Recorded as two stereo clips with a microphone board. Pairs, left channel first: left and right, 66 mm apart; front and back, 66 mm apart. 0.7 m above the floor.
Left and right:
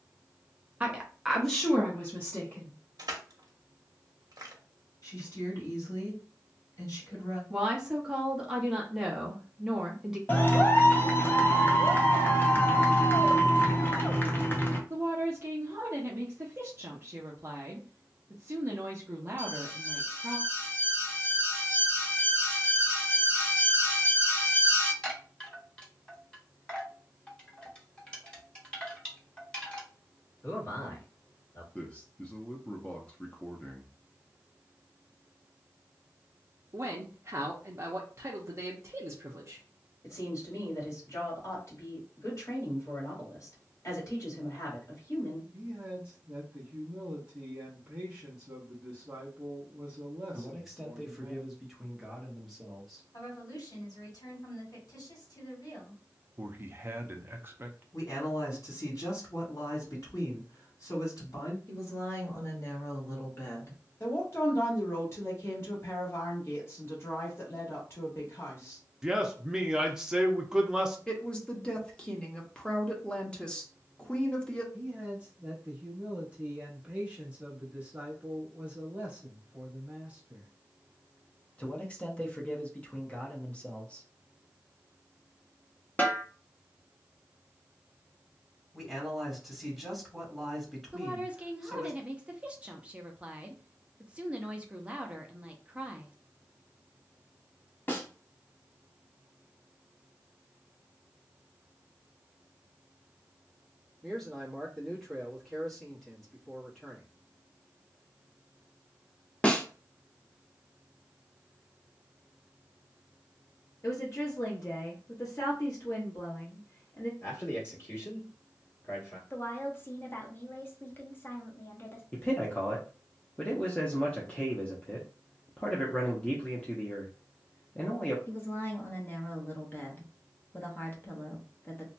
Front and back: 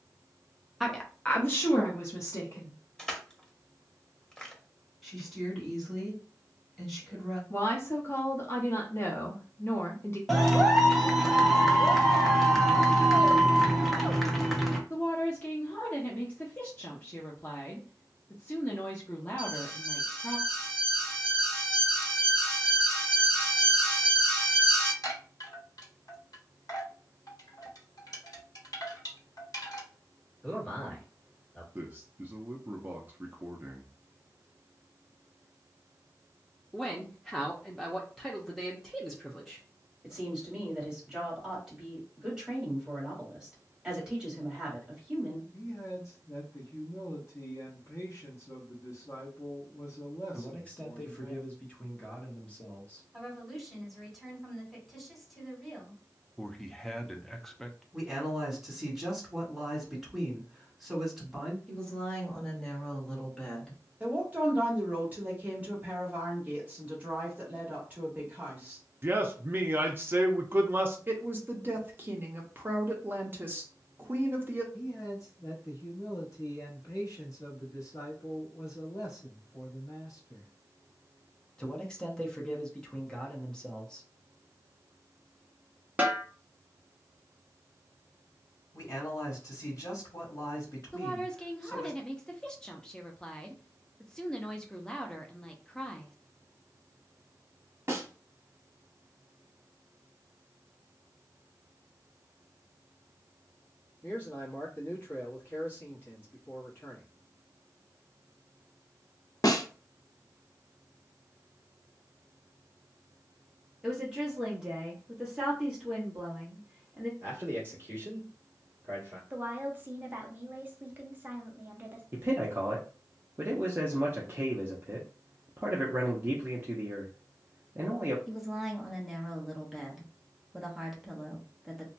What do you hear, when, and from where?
0.8 s a woman speaking: 95° right, 0.5 m; by 2.7 s 30° left, 1.1 m
3.0 s crushing: 80° right, 0.8 m
5.0 s a woman speaking: 90° left, 1.8 m
7.5 s a woman speaking: 15° right, 1.1 m
10.3 s a clap: 90° left, 0.6 m
14.9 s a woman speaking: 50° right, 0.6 m
19.4 s an alarm: 60° left, 1.2 m
25.0 s a chime: 15° left, 1.1 m
30.4 s a man speaking: 70° left, 1.6 m
31.8 s a man speaking: 145° left, 0.5 m
36.7 s a man speaking: 85° right, 0.6 m
40.0 s a woman speaking: 100° left, 1.6 m
45.5 s a man speaking: 20° right, 0.9 m
50.3 s a man speaking: 10° right, 1.0 m
53.1 s a woman speaking: 90° left, 1.6 m
56.4 s a man speaking: 80° right, 0.5 m
57.9 s a man speaking: 95° left, 1.8 m
61.7 s a woman speaking: 75° left, 1.3 m
64.0 s a woman speaking: 125° left, 1.3 m
69.0 s a man speaking: 165° right, 0.5 m
71.1 s a woman speaking: 155° left, 0.7 m
74.7 s a man speaking: 20° right, 1.3 m
81.6 s a man speaking: 55° left, 0.8 m
86.0 s a snare drum: 130° left, 0.6 m
88.7 s a man speaking: straight ahead, 1.6 m
90.9 s a woman speaking: 60° right, 0.6 m
97.9 s a snare drum: 145° left, 0.8 m
104.0 s a man speaking: 5° left, 1.2 m
109.4 s a snare drum: 15° left, 0.5 m
113.8 s a woman speaking: 105° left, 0.9 m
117.2 s a man speaking: 130° left, 1.0 m
119.3 s a woman speaking: 130° left, 0.7 m
122.1 s a man speaking: 145° left, 0.5 m
128.3 s a woman speaking: 95° left, 0.8 m